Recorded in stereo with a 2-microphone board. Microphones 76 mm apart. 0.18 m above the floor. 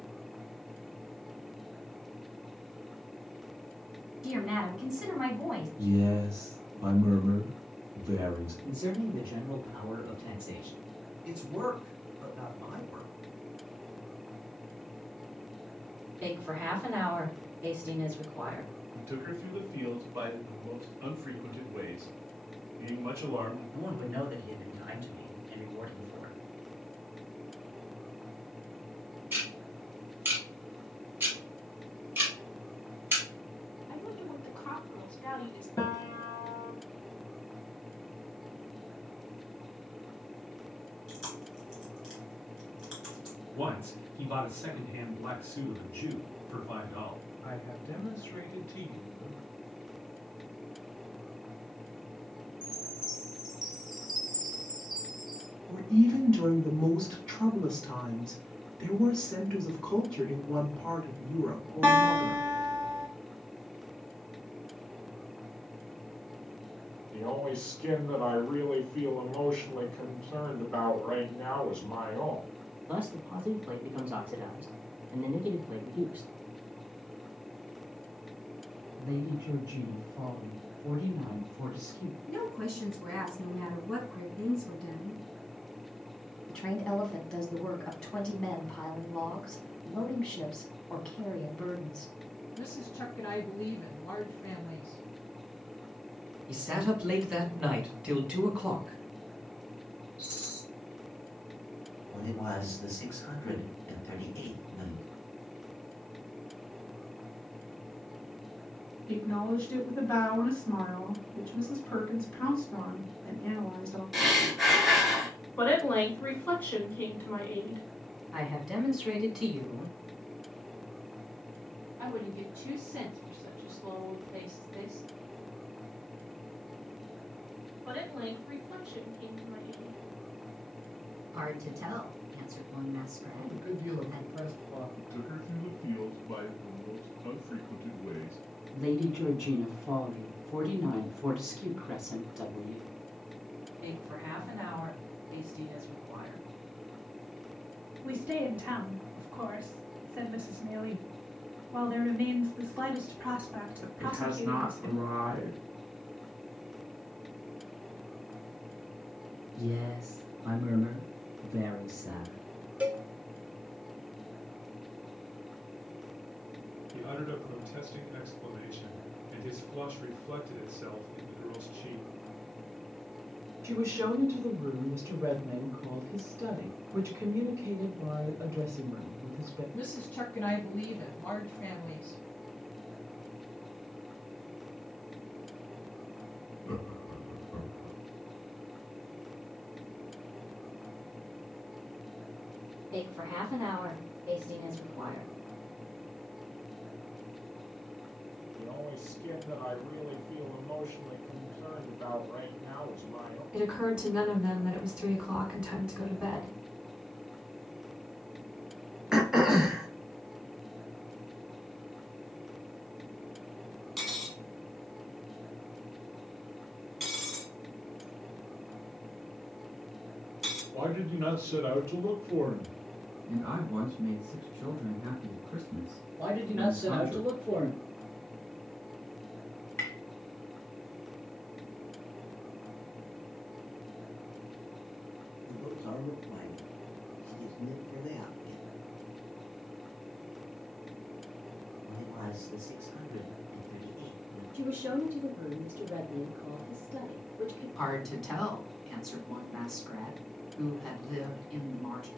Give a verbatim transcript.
Dear madam, consider my voice. Yes, my murmur varies. Concerning the general power of taxation. It's work, but not my work. Bake for half an hour. Basting is required. We took her through the fields by the most unfrequented ways. Being much alarmed, no one would know that he had been kind to me and reward him for it. I wonder what the cockerels value this. Once, he bought a second-hand black suit of a Jew for five dollars. I have demonstrated to you. Or even during the most troublous times, there were centers of culture in one part of Europe or another. The only skin that I really feel emotionally concerned about right now is my own. Thus, the positive plate becomes oxidized, and the negative plate reduced. Lady Georgina Folly, forty-nine Fortescue. No questions were asked, no matter what great things were done. The trained elephant does the work of twenty men piling logs, loading ships, or carrying burdens. Missus Chuck and I believe in large families. He sat up late that night till two o'clock. When it was the six hundred thirty-eighth night. He acknowledged it with a bow and a smile, which Missus Perkins pounced on and analyzed all. But at length reflection came to my aid. I have demonstrated to you. I wouldn't give two cents for such a slow old place as this. But at length reflection came to my aid. Hard to tell, answered one muskrat. Oh, a good deal of compressed coffee. Took her through the fields by the most unfrequented ways. Lady Georgina Folly, forty-nine Fortescue Crescent, W. Bake for half an hour. Basting is required. We stay in town, of course, said Missus Neely, while there remains the slightest prospect of prosecuting. It has not arrived. Yes, my murmur, very sad. He uttered a protesting exclamation, and his flush reflected itself in the girl's cheek. She was shown into the room Mister Redmayne called his study, which communicated by a dressing room with his bed. Missus Chuck and I believe in large families. Bake for half an hour. Basting is required. The only skin that I really feel emotionally concerned about right now is my own. It occurred to none of them that it was three o'clock and time to go to bed. Why did you not set out to look for him? And I once made six children happy at Christmas. Why did you not set out to look for him? The boats are required. She is good for the outfit. When it was the six hundred thirty-eighth night. She was shown into the room Mister Redmayne called his study, which could... Hard to tell, answered one muskrat, who had lived in the marsh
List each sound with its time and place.
4.2 s a woman speaking: 10° right (ahead or behind), 1.2 m
5.8 s a man speaking: 40° right (ahead or behind), 1.6 m
8.6 s a man speaking: 20° right (ahead or behind), 1.6 m
11.2 s a man speaking: 15° right (ahead or behind), 2 m
16.2 s a woman speaking: 20° right (ahead or behind), 2 m
18.9 s a man speaking: 35° right (ahead or behind), 1.3 m
23.7 s a man speaking: 25° right (ahead or behind), 2 m
29.3 s ticking: 30° right (ahead or behind), 1.0 m
33.9 s a woman speaking: 15° left (ahead or behind), 1.2 m
35.8 s a piano: 45° left (ahead or behind), 0.8 m
41.1 s chewing: centre (ahead or behind), 2.5 m
43.5 s a man speaking: 30° right (ahead or behind), 2 m
47.4 s a man speaking: 25° left (ahead or behind), 1.0 m
52.6 s a chime: 70° right (ahead or behind), 1.1 m
55.7 s a woman speaking: 5° left (ahead or behind), 1.1 m
61.8 s a guitar: 25° right (ahead or behind), 1.1 m
67.1 s a man speaking: 15° left (ahead or behind), 1.2 m
72.9 s a man speaking: 25° right (ahead or behind), 1.0 m
79.0 s a woman speaking: 30° right (ahead or behind), 1.5 m
82.3 s a woman speaking: centre (ahead or behind), 1.9 m
86.5 s a woman speaking: 10° left (ahead or behind), 1.1 m
92.6 s a woman speaking: 25° left (ahead or behind), 1.5 m
96.5 s a man speaking: 15° right (ahead or behind), 1.0 m
100.2 s a rattle: 15° right (ahead or behind), 2.5 m
102.1 s a man speaking: 20° left (ahead or behind), 1.4 m
109.1 s a woman speaking: 20° left (ahead or behind), 1.0 m
114.1 s breathing: centre (ahead or behind), 0.9 m
115.6 s a woman speaking: 25° left (ahead or behind), 1.2 m
118.3 s a man speaking: 5° right (ahead or behind), 1.1 m
122.0 s a woman speaking: 30° right (ahead or behind), 1.7 m
127.8 s a woman speaking: 5° right (ahead or behind), 1.5 m
131.3 s a woman speaking: 40° right (ahead or behind), 1.5 m
133.2 s a man speaking: 30° right (ahead or behind), 1.5 m
135.0 s a man speaking: 30° left (ahead or behind), 1.5 m
138.7 s a woman speaking: 5° right (ahead or behind), 1.3 m
143.8 s a woman speaking: 30° right (ahead or behind), 1.5 m
148.0 s a woman speaking: 20° right (ahead or behind), 1.5 m
154.0 s a woman speaking: 15° right (ahead or behind), 1.3 m
159.6 s a man speaking: 40° right (ahead or behind), 1.9 m
162.8 s a cowbell: 20° right (ahead or behind), 0.7 m
166.9 s a man speaking: 20° right (ahead or behind), 2 m
173.6 s a woman speaking: 40° right (ahead or behind), 1.3 m
179.7 s a woman speaking: 25° left (ahead or behind), 1.2 m
186.7 s laughter: 15° left (ahead or behind), 1.4 m
192.9 s a woman speaking: 35° right (ahead or behind), 1.4 m
198.6 s a man speaking: 10° left (ahead or behind), 1.2 m
203.5 s a woman speaking: 20° right (ahead or behind), 1.9 m
209.1 s throat clearing: 10° right (ahead or behind), 0.5 m
214.0 s cutlery clinking: centre (ahead or behind), 0.7 m
220.7 s a man speaking: 30° right (ahead or behind), 2.5 m
223.3 s a man speaking: 20° right (ahead or behind), 2.5 m
226.2 s a man speaking: 25° right (ahead or behind), 2 m
229.8 s tapping: 25° left (ahead or behind), 1.3 m
235.5 s a man speaking: 15° left (ahead or behind), 1.3 m
241.8 s a man speaking: 30° right (ahead or behind), 1.6 m
244.5 s a woman speaking: 30° right (ahead or behind), 1.5 m
247.8 s a woman speaking: centre (ahead or behind), 1.1 m